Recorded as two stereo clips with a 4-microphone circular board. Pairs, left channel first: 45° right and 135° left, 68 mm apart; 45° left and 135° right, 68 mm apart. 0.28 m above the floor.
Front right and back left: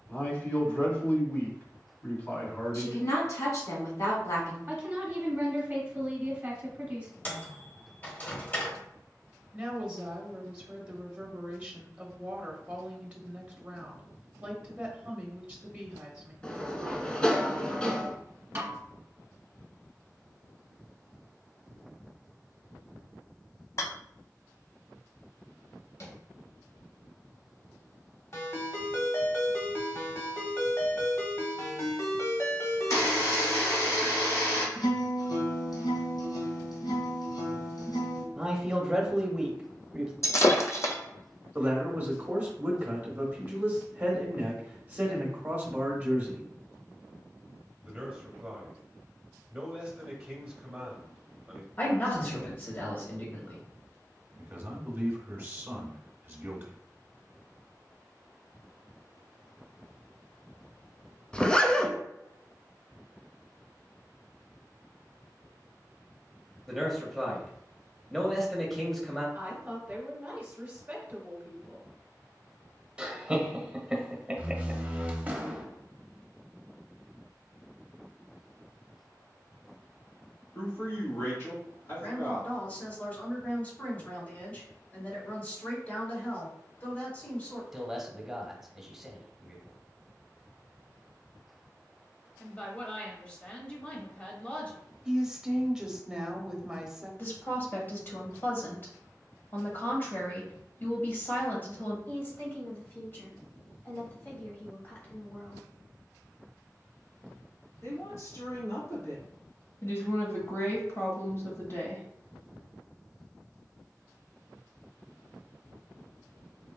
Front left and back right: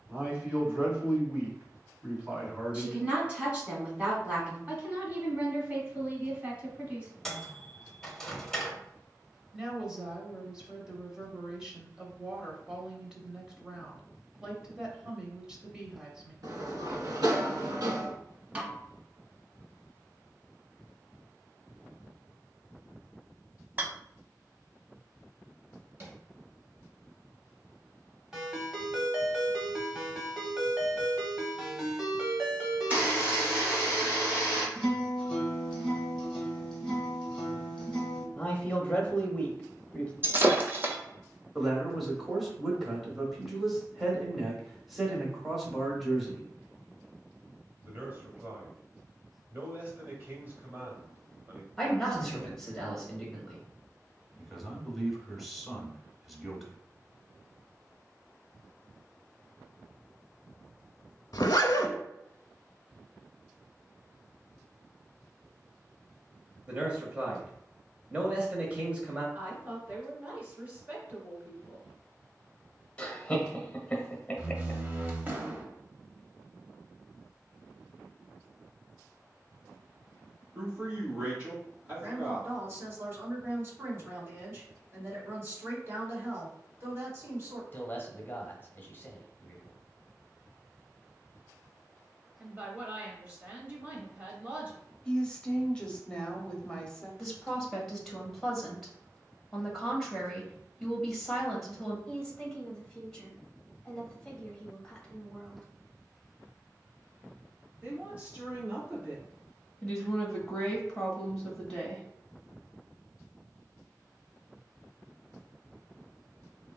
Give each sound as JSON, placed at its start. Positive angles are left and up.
{"t": 0.1, "sound": "a man speaking", "azimuth_deg": -95, "distance_m": 1.7}
{"t": 2.7, "sound": "a woman speaking", "azimuth_deg": -70, "distance_m": 1.8}
{"t": 4.7, "sound": "a woman speaking", "azimuth_deg": 180, "distance_m": 1.6}
{"t": 7.2, "sound": "a microwave", "azimuth_deg": -30, "distance_m": 1.0}
{"t": 9.5, "sound": "a woman speaking", "azimuth_deg": 165, "distance_m": 0.9}
{"t": 16.4, "sound": "a sliding door", "azimuth_deg": -120, "distance_m": 0.8}
{"t": 18.6, "sound": "a snare drum", "azimuth_deg": 165, "distance_m": 1.2}
{"t": 23.8, "sound": "a rattle", "azimuth_deg": -75, "distance_m": 0.6}
{"t": 26.0, "sound": "tapping", "azimuth_deg": -80, "distance_m": 2.0}
{"t": 28.3, "sound": "a ringtone", "azimuth_deg": -60, "distance_m": 1.1}
{"t": 32.9, "sound": "a buzzer", "azimuth_deg": -70, "distance_m": 2.0}
{"t": 34.8, "sound": "a guitar", "azimuth_deg": -45, "distance_m": 2.0}
{"t": 38.4, "sound": "a man speaking", "azimuth_deg": 75, "distance_m": 0.9}
{"t": 40.2, "sound": "breaking glass", "azimuth_deg": -80, "distance_m": 0.7}
{"t": 41.5, "sound": "a man speaking", "azimuth_deg": 140, "distance_m": 1.1}
{"t": 47.9, "sound": "a man speaking", "azimuth_deg": -160, "distance_m": 1.7}
{"t": 51.8, "sound": "a man speaking", "azimuth_deg": -35, "distance_m": 1.0}
{"t": 54.4, "sound": "a man speaking", "azimuth_deg": 130, "distance_m": 1.1}
{"t": 61.3, "sound": "a zipper", "azimuth_deg": 30, "distance_m": 0.5}
{"t": 66.7, "sound": "a man speaking", "azimuth_deg": -125, "distance_m": 0.9}
{"t": 69.3, "sound": "a woman speaking", "azimuth_deg": 180, "distance_m": 1.8}
{"t": 73.0, "sound": "laughter", "azimuth_deg": 85, "distance_m": 1.2}
{"t": 74.4, "sound": "a door slam", "azimuth_deg": -175, "distance_m": 0.7}
{"t": 80.5, "sound": "a man speaking", "azimuth_deg": -70, "distance_m": 2.0}
{"t": 82.0, "sound": "a woman speaking", "azimuth_deg": -105, "distance_m": 1.6}
{"t": 87.7, "sound": "a man speaking", "azimuth_deg": 60, "distance_m": 1.0}
{"t": 92.4, "sound": "a woman speaking", "azimuth_deg": -100, "distance_m": 1.2}
{"t": 95.0, "sound": "a woman speaking", "azimuth_deg": 80, "distance_m": 0.9}
{"t": 97.2, "sound": "a woman speaking", "azimuth_deg": -45, "distance_m": 1.4}
{"t": 102.1, "sound": "a woman speaking", "azimuth_deg": -25, "distance_m": 1.4}
{"t": 107.8, "sound": "a woman speaking", "azimuth_deg": -75, "distance_m": 2.0}
{"t": 109.8, "sound": "a woman speaking", "azimuth_deg": -40, "distance_m": 1.5}